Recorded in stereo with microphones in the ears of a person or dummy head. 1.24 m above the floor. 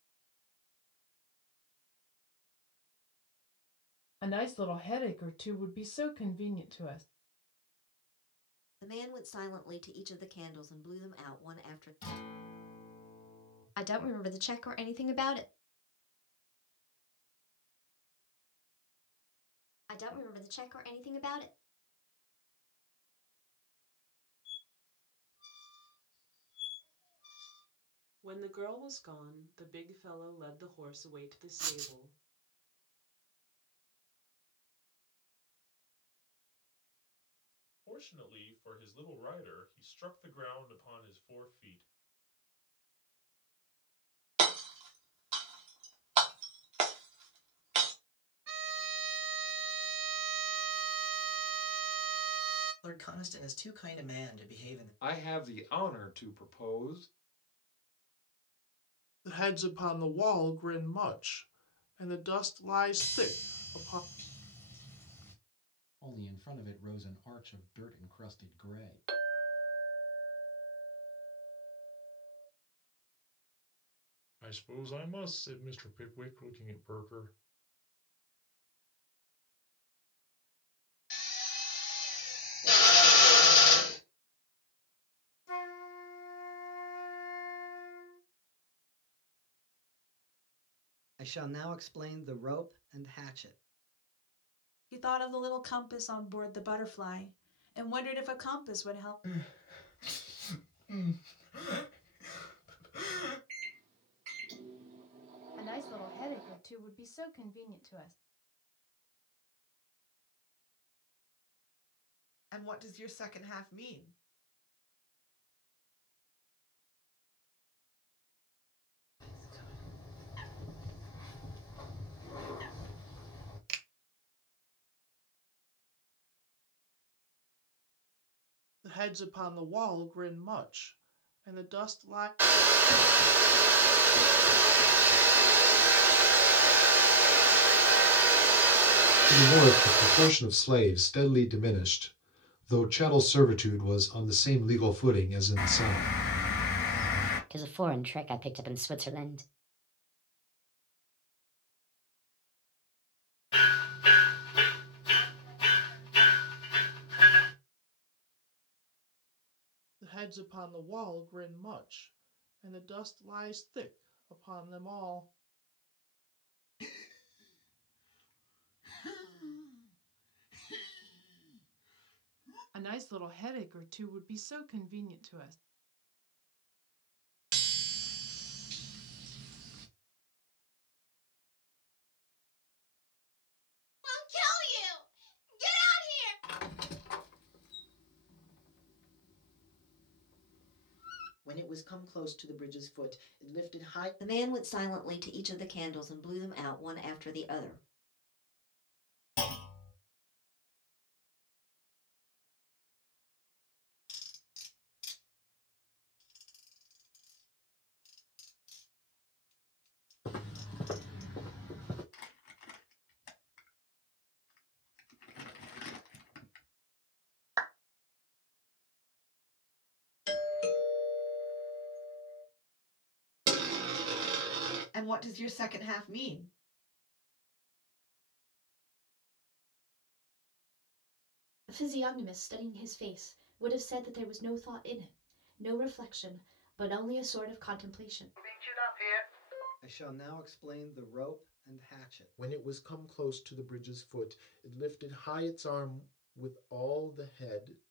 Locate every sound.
4.2 s a woman speaking: 35° left (ahead or behind), 0.7 m
8.8 s a woman speaking: 85° left, 0.8 m
12.0 s a guitar: 35° left (ahead or behind), 1.7 m
13.8 s a woman speaking: 75° left (ahead or behind), 0.8 m
19.9 s a woman speaking: 75° left (ahead or behind), 0.9 m
24.4 s a squeak: 70° left (ahead or behind), 1.8 m
28.2 s a woman speaking: 60° right (ahead or behind), 1.1 m
31.6 s writing: 60° right (ahead or behind), 0.8 m
37.9 s a man speaking: 50° left (ahead or behind), 2.0 m
44.4 s hammering: 35° right (ahead or behind), 0.7 m
48.5 s a violin: 60° right (ahead or behind), 0.8 m
52.8 s a man speaking: 75° left (ahead or behind), 1.8 m
55.0 s a man speaking: 55° left (ahead or behind), 1.2 m
59.2 s a woman speaking: 75° left (ahead or behind), 0.8 m
63.0 s a chime: 10° left (ahead or behind), 0.6 m
66.0 s a man speaking: 25° left (ahead or behind), 1.4 m
69.1 s a clink: 50° right (ahead or behind), 1.1 m
74.4 s a man speaking: 5° left (ahead or behind), 1.0 m
81.1 s a drill: 45° left (ahead or behind), 1.7 m
85.5 s a flute: 80° left, 2.0 m
91.2 s a man speaking: 65° right (ahead or behind), 0.8 m
94.9 s a woman speaking: 85° left, 1.0 m
99.2 s crying: 50° left (ahead or behind), 2 m
103.5 s a microwave: 40° right (ahead or behind), 0.9 m
105.6 s a woman speaking: 15° left (ahead or behind), 0.7 m
112.5 s a woman speaking: 65° left (ahead or behind), 1.0 m
119.2 s a bird: 20° left (ahead or behind), 0.9 m
123.7 s a finger snap: 55° right (ahead or behind), 0.9 m
128.8 s a woman speaking: 60° right (ahead or behind), 0.7 m
132.4 s a hair dryer: 10° right (ahead or behind), 0.8 m
139.3 s a man speaking: 65° left (ahead or behind), 2.0 m
145.6 s a bird: 65° left (ahead or behind), 2 m
147.5 s a woman speaking: 10° right (ahead or behind), 0.6 m
153.5 s hammering: 30° left (ahead or behind), 1.0 m
160.0 s a woman speaking: 25° right (ahead or behind), 0.5 m
166.8 s a gasp: 25° left (ahead or behind), 0.8 m
172.7 s a woman speaking: 85° right, 0.7 m
177.5 s a chime: 50° right (ahead or behind), 0.8 m
184.0 s a shout: 75° left (ahead or behind), 1.6 m
186.4 s a squeak: 55° left (ahead or behind), 0.7 m
191.4 s a man speaking: 55° left (ahead or behind), 1.6 m
194.2 s a woman speaking: 55° left (ahead or behind), 1.4 m
199.4 s a clunk: 60° left (ahead or behind), 1.6 m
204.1 s cutlery clinking: 40° left (ahead or behind), 1.9 m
210.2 s footsteps: 40° left (ahead or behind), 1.6 m; by 212.0 s 5° left (ahead or behind), 1.4 m
212.1 s crumpling: 50° left (ahead or behind), 1.1 m
217.6 s a clap: 20° right (ahead or behind), 0.5 m
220.3 s a doorbell: 70° left (ahead or behind), 1.7 m
223.5 s a dropped coin: 20° right (ahead or behind), 0.5 m
224.9 s a woman speaking: 45° left (ahead or behind), 1.9 m
231.7 s a woman speaking: 70° right (ahead or behind), 1.3 m
238.4 s a man speaking: 20° left (ahead or behind), 1.2 m
239.8 s a man speaking: 55° left (ahead or behind), 1.1 m
242.4 s a man speaking: 50° left (ahead or behind), 0.8 m